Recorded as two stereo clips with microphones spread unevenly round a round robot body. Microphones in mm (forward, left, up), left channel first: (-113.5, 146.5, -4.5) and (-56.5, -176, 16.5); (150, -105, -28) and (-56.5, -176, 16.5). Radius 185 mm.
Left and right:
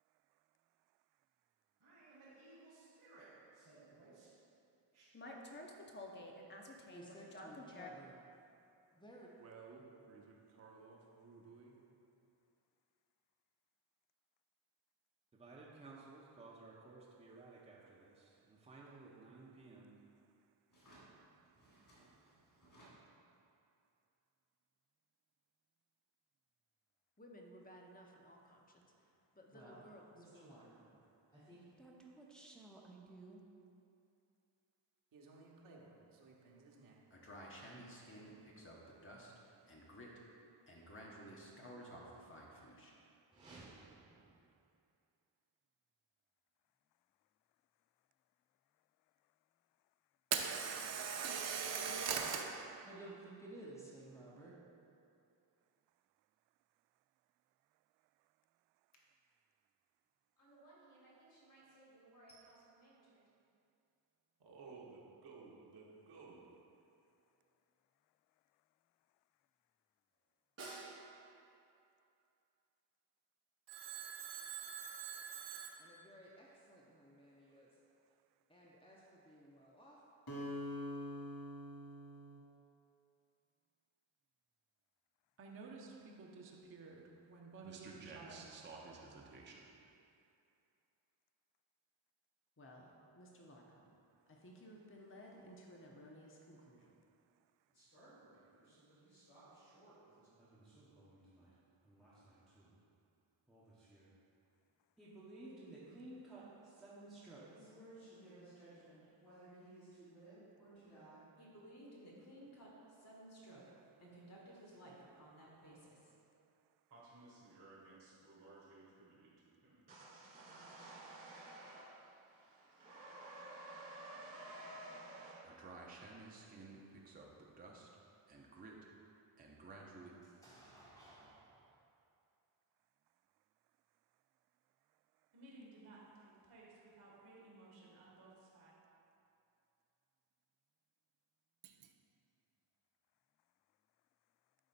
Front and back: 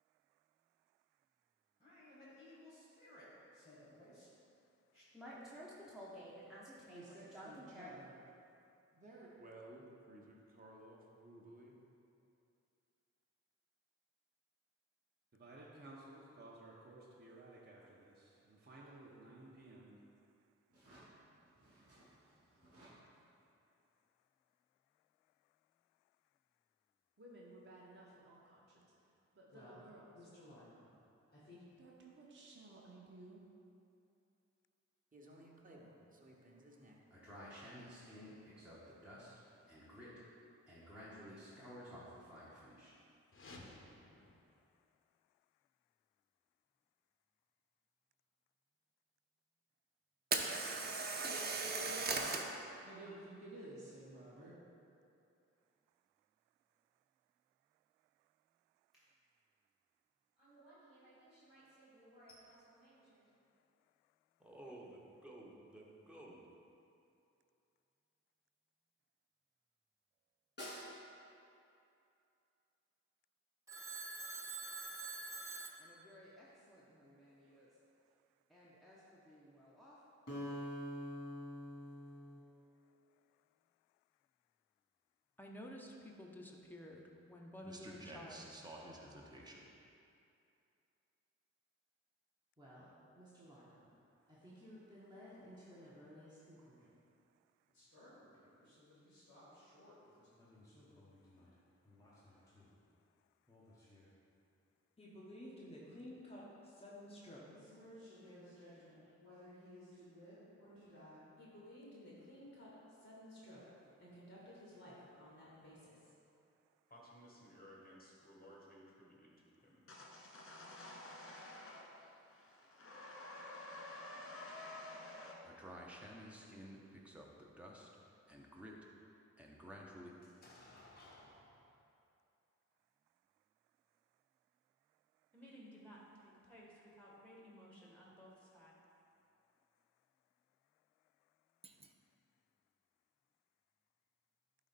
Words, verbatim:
I am an evil spirit, said the voice. She might return to the toll gate and ascertain whether Jonathan Cherry... Very well, greeted Karloff moodily. Divided councils cause our course to be erratic after this, and finally at nine p m Women were bad enough in all conscience, but little well, girls... Mister Lyon, I think... Doctor, what shall I do? He is only a playboy, so he bends his neck. A dry chamois skin picks out the dust and grit and gradually scours off the fine finish. I don't think it is, said Robert. On the one hand, I think she might save the war at Castle Mansion. Oh, the gold, the gold. And a very excellent young man he is. And as for being well off... I noticed people disappeared when Buddy... Mister Jensen saw his hesitation. Well, Mister Lyon, I think you have been led into an erroneous conclusion. It started so that he stopped short with his nothing so told me tonight, and last night too. All this year. He believed in the clean-cut seven strokes. His words should give his judgment, whether he is to live or to die. He believed in the clean-cut seven stroke, and conducted his life upon that basis. Haughtiness and arrogance were largely attributed to him. A dry chamois skin picks up the dust and grit and gradually... The meeting did not take place without great emotion on both sides.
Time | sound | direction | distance
1.8 | a man speaking | 40° right | 3 m
5.1 | a woman speaking | 95° left | 0.6 m
6.9 | a woman speaking | 155° left | 0.6 m
9.4 | a man speaking | 110° right | 1.1 m
15.3 | a man speaking | 145° right | 0.8 m
20.7 | a drawer | 130° left | 2.5 m
27.2 | a woman speaking | 150° left | 0.7 m
29.5 | a woman speaking | 25° left | 1.6 m
31.7 | a woman speaking | straight behind | 0.9 m
35.1 | a man speaking | 105° right | 1.2 m
37.1 | a man speaking | 100° left | 0.9 m
43.3 | a whoosh | straight ahead | 0.8 m
50.3 | a camera shutter | 115° right | 0.8 m
52.8 | a woman speaking | 160° left | 1.1 m
58.9 | a finger snap | 100° left | 0.9 m
60.4 | a woman speaking | 120° left | 2.5 m
62.3 | a squeak | 35° left | 0.7 m
64.4 | a man speaking | 70° right | 1.4 m
70.6 | a snare drum | 25° right | 2.5 m
73.7 | a phone ringing | 80° right | 1.1 m
75.8 | a woman speaking | 75° left | 0.5 m
80.3 | a guitar | 60° left | 1.5 m
85.4 | a woman speaking | 45° right | 0.7 m
87.6 | a man speaking | 85° right | 0.9 m
92.6 | a woman speaking | 115° left | 0.7 m
97.7 | a man speaking | 45° left | 2 m
100.4 | a man speaking | 20° left | 1.0 m
105.0 | a woman speaking | 15° left | 0.9 m
107.5 | a woman speaking | 70° left | 3 m
111.4 | a woman speaking | 55° left | 1.3 m
116.9 | a man speaking | 25° right | 2 m
119.9 | sawing | 10° right | 1.2 m
125.4 | a man speaking | 55° right | 0.7 m
130.2 | an explosion | 25° left | 1.0 m
135.3 | a woman speaking | 60° right | 2 m
141.6 | a clunk | 95° right | 0.6 m